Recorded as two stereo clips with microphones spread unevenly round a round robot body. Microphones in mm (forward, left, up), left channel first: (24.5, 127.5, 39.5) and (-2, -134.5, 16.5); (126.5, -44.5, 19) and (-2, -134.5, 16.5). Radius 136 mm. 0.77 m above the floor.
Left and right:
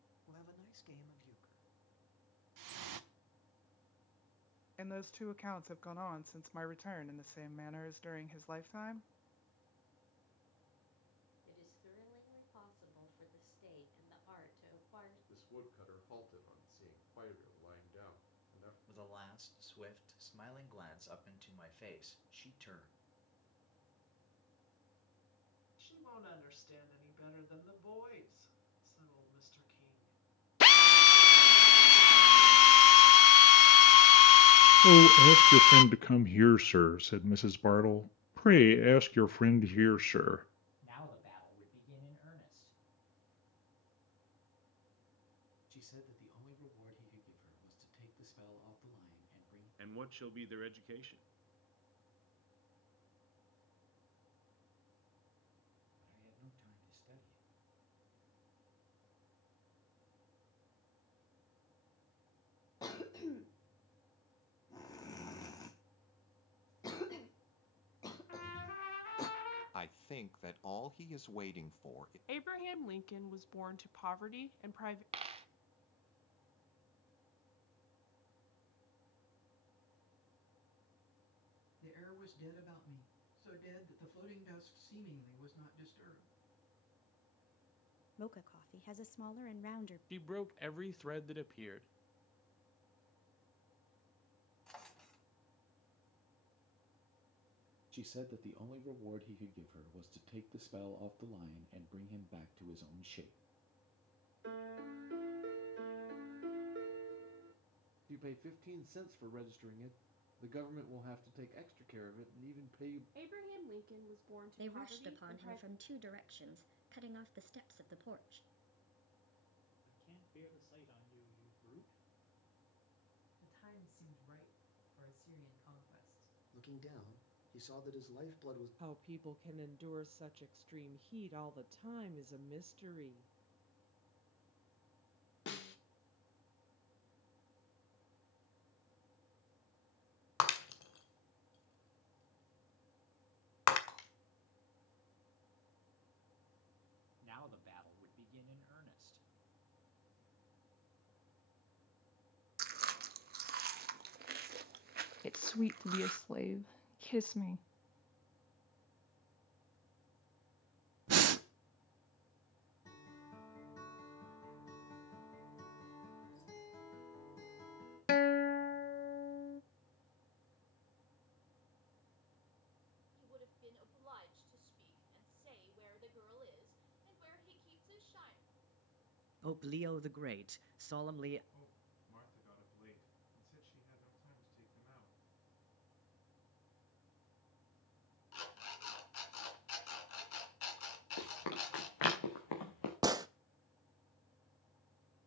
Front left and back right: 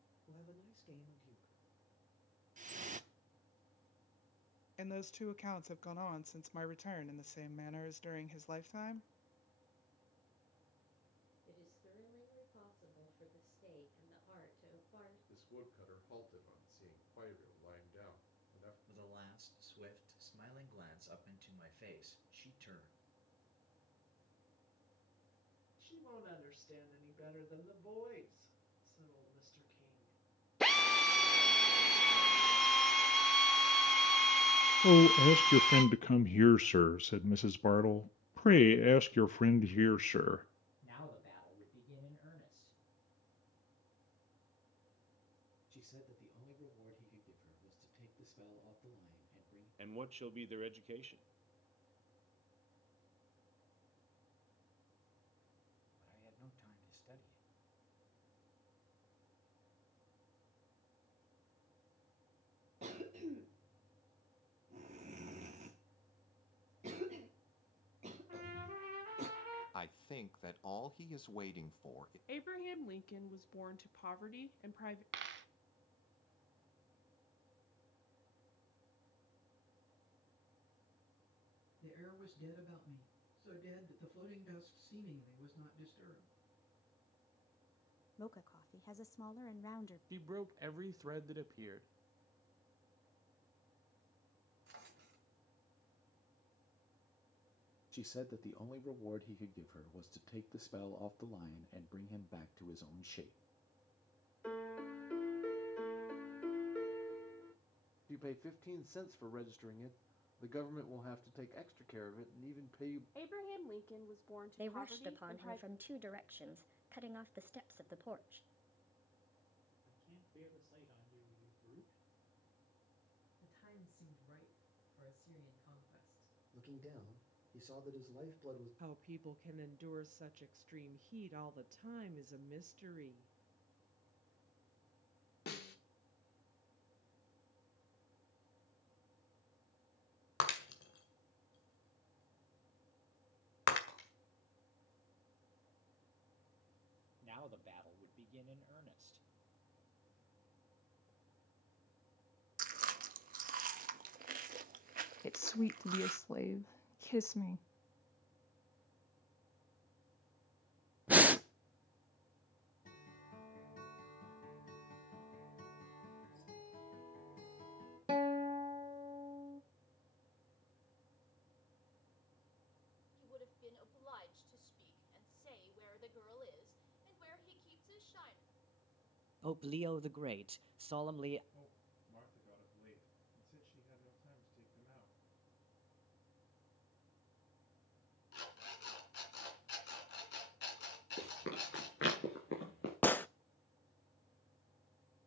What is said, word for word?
We'll have a nice game of euchre. And those two accounts have gone on since my return in the same manner as during his lifetime? It is thrillingly possible for the state and the art to acquire... This woodcutter halted on seeing Quiro lying down. With a last, swift, smiling glance up into my face, she turned. She won't understand any better than the boys, said old Mister King. Oh, ask your friend to come here, sir, said Missus Bartle. Pray ask your friend here, sir. Now the battle would begin in earnest. She said that the only reward he could give her was to take the spell off the lion and bring... And what shall be their education? But I had no time to study it. I think that all he is waiting for... Abraham Lincoln was born to poverty and private... The air was dead about me, so dead that the floating dusk seemingly was not disturbed. Mocha coffee has a smaller and rounder... She broke every thread that appeared. She said that the only reward he could give her was to take the spell off the lion and bring him back to his own shape. If you pay fifteen cents for registering it, the government will have to take extra care of it and even pay you... Abraham Lincoln was born to... They rushed upon him from two directions, cutting off the steps of the porch. I can't bear the sight on you, you brute. The time seemed ripe for Assyrian conquest. Looking down, he saw that his lifeblood was... How people can endure such extreme heat all the time is a mystery. Now the battle would begin in earnest. It's sweet to be a slave. Kiss me. He would have been obliged to speak and say where the girl is and where he keeps his shiner. Pope Leo the Great solemnly... Oh, Martha got up late and said she had no time to take them out.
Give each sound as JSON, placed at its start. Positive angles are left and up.
{"t": 0.3, "sound": "a man speaking", "azimuth_deg": 105, "distance_m": 1.8}
{"t": 2.6, "sound": "dripping", "azimuth_deg": -105, "distance_m": 1.0}
{"t": 4.8, "sound": "a woman speaking", "azimuth_deg": -5, "distance_m": 0.7}
{"t": 11.4, "sound": "a woman speaking", "azimuth_deg": 95, "distance_m": 2.5}
{"t": 15.3, "sound": "a man speaking", "azimuth_deg": 45, "distance_m": 2.5}
{"t": 18.9, "sound": "a man speaking", "azimuth_deg": 175, "distance_m": 3.5}
{"t": 25.8, "sound": "a woman speaking", "azimuth_deg": 110, "distance_m": 8.0}
{"t": 30.6, "sound": "a drill", "azimuth_deg": 125, "distance_m": 0.6}
{"t": 34.8, "sound": "a man speaking", "azimuth_deg": 35, "distance_m": 0.5}
{"t": 40.8, "sound": "a man speaking", "azimuth_deg": 55, "distance_m": 4.5}
{"t": 45.7, "sound": "a man speaking", "azimuth_deg": 100, "distance_m": 6.5}
{"t": 49.8, "sound": "a man speaking", "azimuth_deg": -110, "distance_m": 1.1}
{"t": 56.0, "sound": "a man speaking", "azimuth_deg": -40, "distance_m": 4.0}
{"t": 62.8, "sound": "a cough", "azimuth_deg": 160, "distance_m": 1.4}
{"t": 68.3, "sound": "a trumpet", "azimuth_deg": 140, "distance_m": 3.0}
{"t": 69.7, "sound": "a man speaking", "azimuth_deg": 25, "distance_m": 0.8}
{"t": 72.3, "sound": "a woman speaking", "azimuth_deg": 65, "distance_m": 0.8}
{"t": 75.1, "sound": "a dropped coin", "azimuth_deg": -165, "distance_m": 0.8}
{"t": 81.8, "sound": "a man speaking", "azimuth_deg": 75, "distance_m": 7.0}
{"t": 88.2, "sound": "a woman speaking", "azimuth_deg": 75, "distance_m": 0.6}
{"t": 90.1, "sound": "a man speaking", "azimuth_deg": -175, "distance_m": 0.6}
{"t": 94.7, "sound": "a drawer", "azimuth_deg": 170, "distance_m": 2.0}
{"t": 97.9, "sound": "a man speaking", "azimuth_deg": -35, "distance_m": 1.4}
{"t": 104.4, "sound": "a piano", "azimuth_deg": -50, "distance_m": 2.0}
{"t": 108.1, "sound": "a man speaking", "azimuth_deg": -45, "distance_m": 1.8}
{"t": 113.2, "sound": "a woman speaking", "azimuth_deg": -45, "distance_m": 1.7}
{"t": 114.6, "sound": "a woman speaking", "azimuth_deg": -70, "distance_m": 1.5}
{"t": 119.8, "sound": "a man speaking", "azimuth_deg": 145, "distance_m": 3.0}
{"t": 123.4, "sound": "a woman speaking", "azimuth_deg": 50, "distance_m": 4.5}
{"t": 126.5, "sound": "a man speaking", "azimuth_deg": 135, "distance_m": 3.0}
{"t": 128.8, "sound": "a woman speaking", "azimuth_deg": -155, "distance_m": 0.5}
{"t": 135.5, "sound": "a snare drum", "azimuth_deg": 35, "distance_m": 1.9}
{"t": 140.4, "sound": "breaking glass", "azimuth_deg": 55, "distance_m": 2.0}
{"t": 143.9, "sound": "breaking glass", "azimuth_deg": 85, "distance_m": 3.0}
{"t": 147.2, "sound": "a man speaking", "azimuth_deg": -110, "distance_m": 1.3}
{"t": 152.6, "sound": "chewing", "azimuth_deg": -140, "distance_m": 0.5}
{"t": 155.2, "sound": "a woman speaking", "azimuth_deg": -10, "distance_m": 0.7}
{"t": 161.1, "sound": "breathing", "azimuth_deg": -65, "distance_m": 0.8}
{"t": 162.8, "sound": "a guitar", "azimuth_deg": 5, "distance_m": 3.5}
{"t": 168.1, "sound": "a guitar", "azimuth_deg": 140, "distance_m": 0.5}
{"t": 173.2, "sound": "a woman speaking", "azimuth_deg": -25, "distance_m": 4.0}
{"t": 179.4, "sound": "a man speaking", "azimuth_deg": -110, "distance_m": 0.6}
{"t": 181.5, "sound": "a man speaking", "azimuth_deg": 100, "distance_m": 7.5}
{"t": 188.3, "sound": "an alarm clock", "azimuth_deg": 50, "distance_m": 3.5}
{"t": 191.2, "sound": "running footsteps", "azimuth_deg": 85, "distance_m": 6.0}
{"t": 193.0, "sound": "a gunshot", "azimuth_deg": -40, "distance_m": 0.7}